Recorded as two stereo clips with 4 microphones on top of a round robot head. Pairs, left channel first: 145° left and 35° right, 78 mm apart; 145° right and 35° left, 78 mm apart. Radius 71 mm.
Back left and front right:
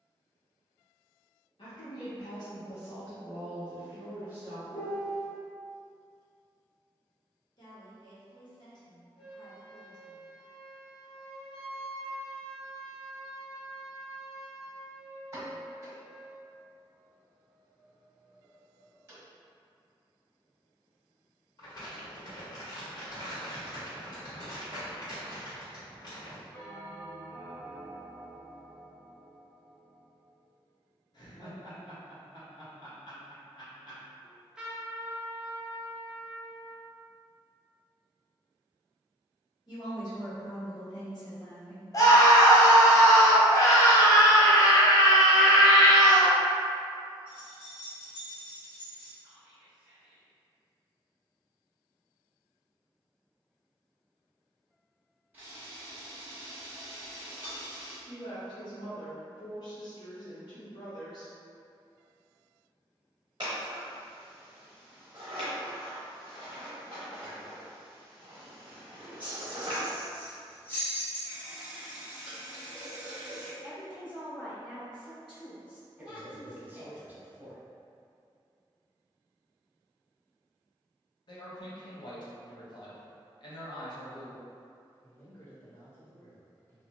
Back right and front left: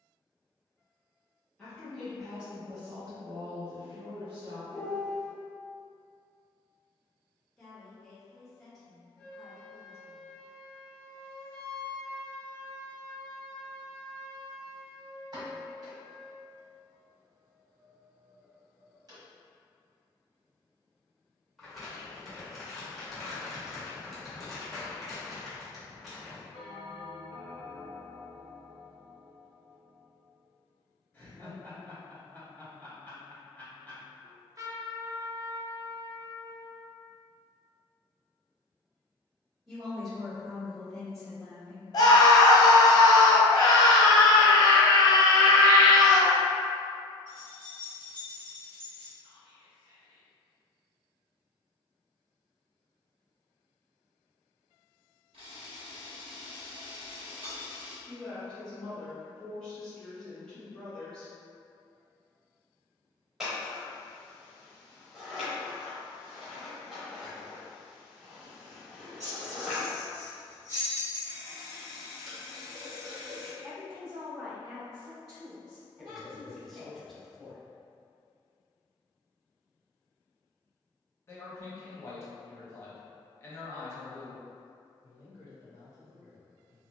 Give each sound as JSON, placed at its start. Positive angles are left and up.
{"t": 1.6, "sound": "a woman speaking", "azimuth_deg": 140, "distance_m": 0.9}
{"t": 4.7, "sound": "a piano", "azimuth_deg": 120, "distance_m": 0.9}
{"t": 7.6, "sound": "a woman speaking", "azimuth_deg": 130, "distance_m": 1.5}
{"t": 9.2, "sound": "a flute", "azimuth_deg": 140, "distance_m": 1.0}
{"t": 15.3, "sound": "a pop", "azimuth_deg": 15, "distance_m": 1.3}
{"t": 21.6, "sound": "crumpling", "azimuth_deg": 125, "distance_m": 1.7}
{"t": 26.5, "sound": "a bell", "azimuth_deg": -155, "distance_m": 0.8}
{"t": 31.1, "sound": "laughter", "azimuth_deg": 150, "distance_m": 1.7}
{"t": 34.2, "sound": "a trumpet", "azimuth_deg": 40, "distance_m": 0.7}
{"t": 39.7, "sound": "a woman speaking", "azimuth_deg": 125, "distance_m": 1.6}
{"t": 41.9, "sound": "a scream", "azimuth_deg": -175, "distance_m": 0.7}
{"t": 47.3, "sound": "keys jangling", "azimuth_deg": 140, "distance_m": 1.3}
{"t": 49.2, "sound": "whispering", "azimuth_deg": 30, "distance_m": 1.0}
{"t": 55.3, "sound": "a camera shutter", "azimuth_deg": 35, "distance_m": 1.2}
{"t": 58.1, "sound": "a woman speaking", "azimuth_deg": 135, "distance_m": 0.8}
{"t": 63.4, "sound": "scissors", "azimuth_deg": -50, "distance_m": 0.8}
{"t": 69.2, "sound": "keys jangling", "azimuth_deg": 80, "distance_m": 1.6}
{"t": 71.2, "sound": "a running tap", "azimuth_deg": 125, "distance_m": 1.2}
{"t": 73.6, "sound": "a woman speaking", "azimuth_deg": 125, "distance_m": 1.1}
{"t": 76.0, "sound": "a man speaking", "azimuth_deg": -60, "distance_m": 0.9}
{"t": 81.3, "sound": "a man speaking", "azimuth_deg": 160, "distance_m": 1.0}
{"t": 85.0, "sound": "a man speaking", "azimuth_deg": 90, "distance_m": 1.6}